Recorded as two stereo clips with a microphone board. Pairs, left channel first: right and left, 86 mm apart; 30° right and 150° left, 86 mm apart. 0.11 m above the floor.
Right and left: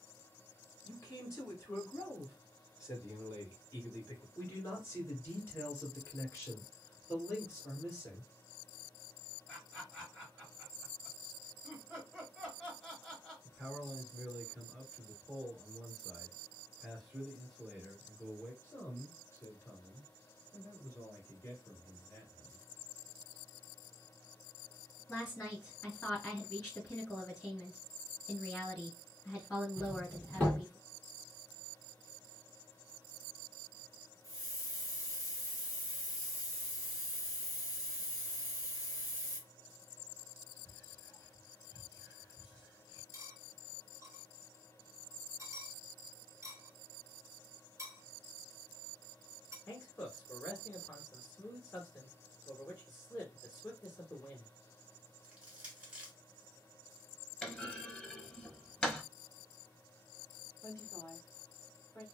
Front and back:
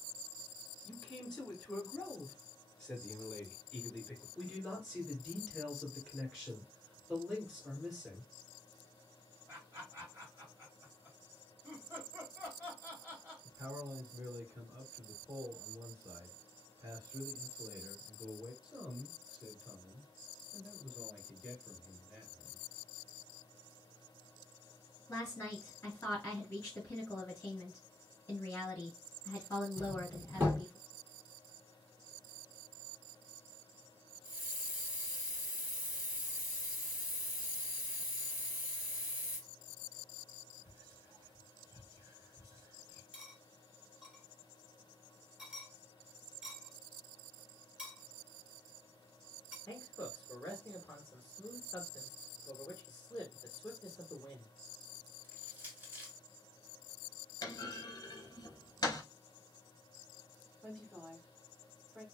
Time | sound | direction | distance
0.8 | a man speaking | 110° right | 1.5 m
4.3 | a man speaking | 120° right | 1.6 m
9.5 | laughter | 175° right | 1.9 m
13.4 | a man speaking | straight behind | 1.5 m
18.6 | a man speaking | 130° right | 1.5 m
25.1 | a woman speaking | 55° right | 1.7 m
29.8 | a doorbell | 165° right | 2.0 m
34.2 | a hiss | 125° right | 1.3 m
40.6 | whispering | 170° left | 2.0 m
43.1 | cutlery clinking | 80° left | 0.8 m
49.7 | a man speaking | 80° right | 1.2 m
55.2 | crushing | 135° left | 1.2 m
57.4 | a clunk | 15° right | 0.8 m
60.6 | a woman speaking | 110° right | 1.5 m